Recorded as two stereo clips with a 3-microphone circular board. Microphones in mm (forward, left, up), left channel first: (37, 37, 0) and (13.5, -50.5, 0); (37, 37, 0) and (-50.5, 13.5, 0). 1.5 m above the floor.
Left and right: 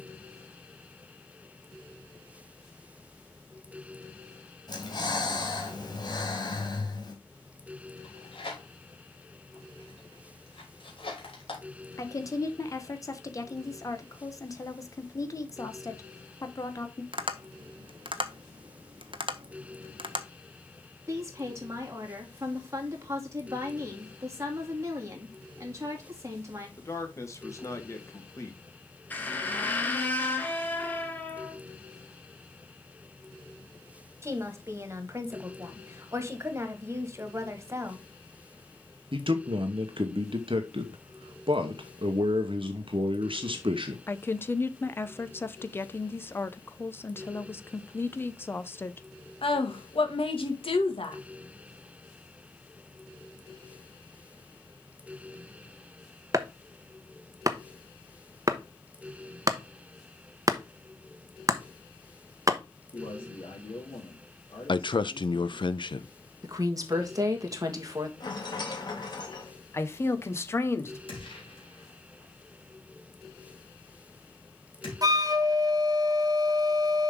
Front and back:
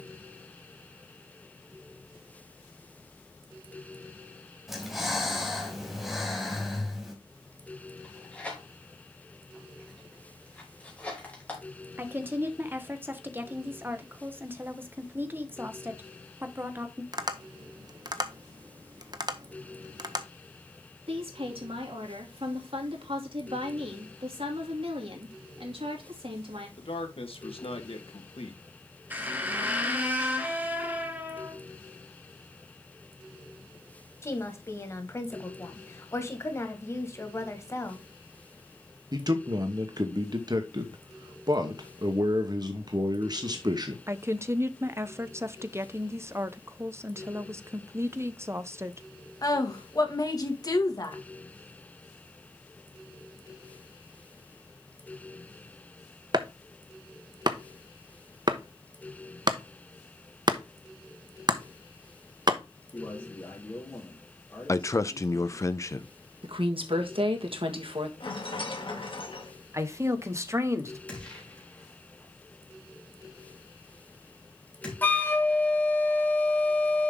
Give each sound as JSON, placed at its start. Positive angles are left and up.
{"t": 4.7, "sound": "breathing", "azimuth_deg": 110, "distance_m": 2.5}
{"t": 8.0, "sound": "tearing paper", "azimuth_deg": 90, "distance_m": 3.5}
{"t": 12.0, "sound": "a woman speaking", "azimuth_deg": 130, "distance_m": 1.0}
{"t": 17.1, "sound": "tapping", "azimuth_deg": -125, "distance_m": 0.7}
{"t": 21.1, "sound": "a woman speaking", "azimuth_deg": -160, "distance_m": 2.5}
{"t": 26.8, "sound": "a man speaking", "azimuth_deg": 20, "distance_m": 1.6}
{"t": 29.1, "sound": "a squeak", "azimuth_deg": 135, "distance_m": 1.8}
{"t": 34.2, "sound": "a woman speaking", "azimuth_deg": -45, "distance_m": 1.5}
{"t": 39.1, "sound": "a man speaking", "azimuth_deg": -125, "distance_m": 0.9}
{"t": 44.1, "sound": "a woman speaking", "azimuth_deg": 135, "distance_m": 0.6}
{"t": 49.4, "sound": "a woman speaking", "azimuth_deg": 65, "distance_m": 1.8}
{"t": 56.3, "sound": "chopping", "azimuth_deg": -145, "distance_m": 0.9}
{"t": 62.9, "sound": "a man speaking", "azimuth_deg": 80, "distance_m": 3.0}
{"t": 64.7, "sound": "a man speaking", "azimuth_deg": 65, "distance_m": 0.7}
{"t": 66.4, "sound": "a woman speaking", "azimuth_deg": -155, "distance_m": 1.5}
{"t": 68.2, "sound": "a rattle", "azimuth_deg": 40, "distance_m": 2.0}
{"t": 69.7, "sound": "a man speaking", "azimuth_deg": 135, "distance_m": 1.1}
{"t": 71.1, "sound": "a gunshot", "azimuth_deg": 90, "distance_m": 3.5}
{"t": 75.0, "sound": "a flute", "azimuth_deg": -55, "distance_m": 1.1}